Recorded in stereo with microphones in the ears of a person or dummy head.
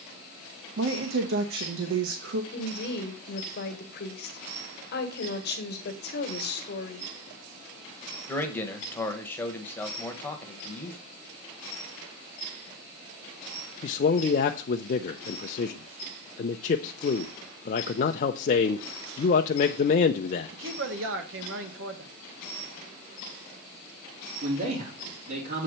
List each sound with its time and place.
0.8 s a woman speaking: 70° right (ahead or behind), 1.0 m
2.5 s a woman speaking: 45° left (ahead or behind), 1.3 m
8.3 s a man speaking: 5° left (ahead or behind), 1.2 m
13.8 s a man speaking: 50° left (ahead or behind), 0.5 m
20.5 s a man speaking: 65° right (ahead or behind), 1.5 m
24.4 s a man speaking: 45° right (ahead or behind), 3 m